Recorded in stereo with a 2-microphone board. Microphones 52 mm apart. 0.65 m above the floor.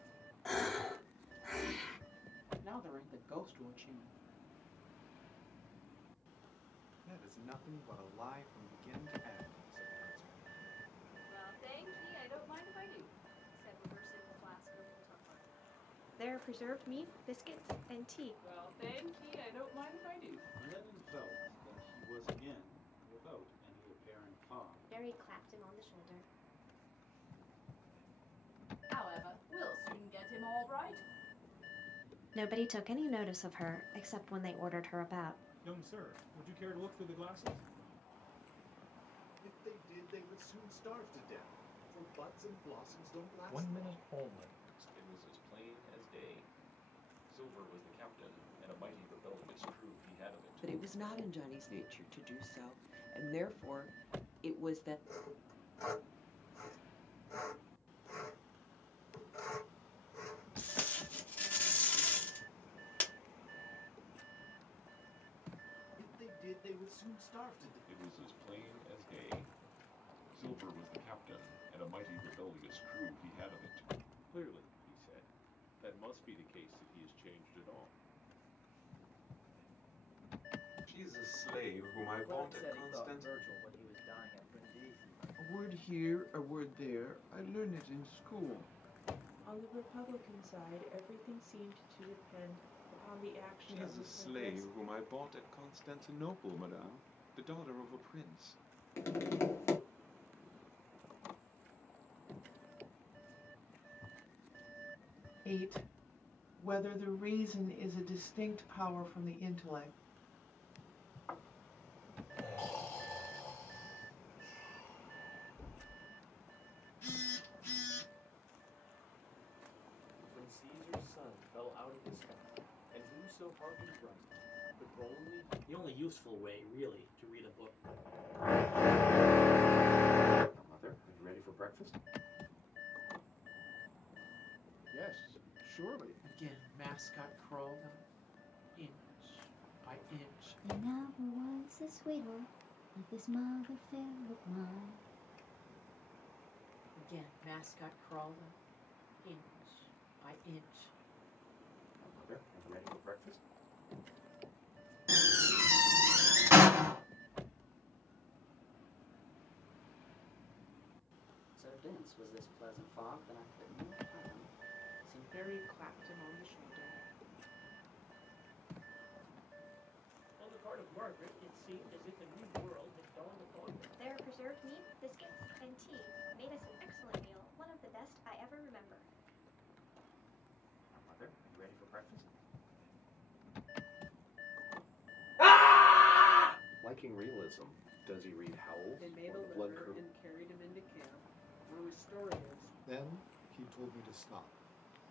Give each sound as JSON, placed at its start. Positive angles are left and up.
{"t": 0.5, "sound": "a gasp", "side_deg": 5, "distance_m": 0.5}
{"t": 2.6, "sound": "a woman speaking", "side_deg": -35, "distance_m": 0.9}
{"t": 7.1, "sound": "a man speaking", "side_deg": -20, "distance_m": 0.7}
{"t": 11.3, "sound": "a woman speaking", "side_deg": 60, "distance_m": 2.0}
{"t": 16.2, "sound": "a woman speaking", "side_deg": 5, "distance_m": 0.6}
{"t": 18.4, "sound": "a woman speaking", "side_deg": 10, "distance_m": 1.2}
{"t": 20.6, "sound": "a man speaking", "side_deg": 15, "distance_m": 1.3}
{"t": 24.9, "sound": "a woman speaking", "side_deg": -15, "distance_m": 1.0}
{"t": 28.9, "sound": "a woman speaking", "side_deg": 30, "distance_m": 1.6}
{"t": 32.4, "sound": "a woman speaking", "side_deg": -10, "distance_m": 0.5}
{"t": 35.6, "sound": "a man speaking", "side_deg": -25, "distance_m": 0.6}
{"t": 39.4, "sound": "a man speaking", "side_deg": 60, "distance_m": 2.0}
{"t": 43.5, "sound": "a man speaking", "side_deg": -20, "distance_m": 0.5}
{"t": 45.0, "sound": "a man speaking", "side_deg": -15, "distance_m": 1.3}
{"t": 50.6, "sound": "a woman speaking", "side_deg": 5, "distance_m": 0.6}
{"t": 55.1, "sound": "sawing", "side_deg": 70, "distance_m": 1.6}
{"t": 60.6, "sound": "tape being pulled", "side_deg": 35, "distance_m": 0.6}
{"t": 66.0, "sound": "a man speaking", "side_deg": 25, "distance_m": 1.7}
{"t": 67.9, "sound": "a man speaking", "side_deg": -10, "distance_m": 1.1}
{"t": 74.3, "sound": "a man speaking", "side_deg": 30, "distance_m": 0.6}
{"t": 80.9, "sound": "a man speaking", "side_deg": 65, "distance_m": 1.9}
{"t": 82.2, "sound": "a man speaking", "side_deg": 40, "distance_m": 0.7}
{"t": 85.4, "sound": "a woman speaking", "side_deg": 25, "distance_m": 0.6}
{"t": 89.5, "sound": "a woman speaking", "side_deg": 0, "distance_m": 0.9}
{"t": 93.7, "sound": "a man speaking", "side_deg": -10, "distance_m": 0.6}
{"t": 99.0, "sound": "tapping", "side_deg": 60, "distance_m": 0.6}
{"t": 105.5, "sound": "a woman speaking", "side_deg": 30, "distance_m": 1.7}
{"t": 111.3, "sound": "snoring", "side_deg": 55, "distance_m": 2.0}
{"t": 117.0, "sound": "a phone buzzing", "side_deg": 50, "distance_m": 1.5}
{"t": 120.3, "sound": "a man speaking", "side_deg": 35, "distance_m": 1.8}
{"t": 125.7, "sound": "a man speaking", "side_deg": 50, "distance_m": 1.5}
{"t": 127.8, "sound": "a drill", "side_deg": 50, "distance_m": 2.0}
{"t": 130.5, "sound": "a man speaking", "side_deg": 55, "distance_m": 1.6}
{"t": 134.9, "sound": "a man speaking", "side_deg": 0, "distance_m": 0.6}
{"t": 136.2, "sound": "a woman speaking", "side_deg": -5, "distance_m": 1.3}
{"t": 140.6, "sound": "a woman speaking", "side_deg": -20, "distance_m": 0.5}
{"t": 146.9, "sound": "a woman speaking", "side_deg": 50, "distance_m": 1.6}
{"t": 152.0, "sound": "a man speaking", "side_deg": 70, "distance_m": 1.7}
{"t": 155.1, "sound": "a door slam", "side_deg": -55, "distance_m": 0.8}
{"t": 161.6, "sound": "a man speaking", "side_deg": 20, "distance_m": 1.5}
{"t": 165.3, "sound": "a woman speaking", "side_deg": -20, "distance_m": 0.8}
{"t": 170.4, "sound": "a man speaking", "side_deg": 0, "distance_m": 1.2}
{"t": 174.0, "sound": "a woman speaking", "side_deg": 15, "distance_m": 1.1}
{"t": 180.9, "sound": "a man speaking", "side_deg": 65, "distance_m": 2.0}
{"t": 185.4, "sound": "a scream", "side_deg": 55, "distance_m": 0.9}
{"t": 186.8, "sound": "a man speaking", "side_deg": 35, "distance_m": 1.4}
{"t": 189.0, "sound": "a woman speaking", "side_deg": 40, "distance_m": 0.9}
{"t": 192.9, "sound": "a man speaking", "side_deg": -15, "distance_m": 0.6}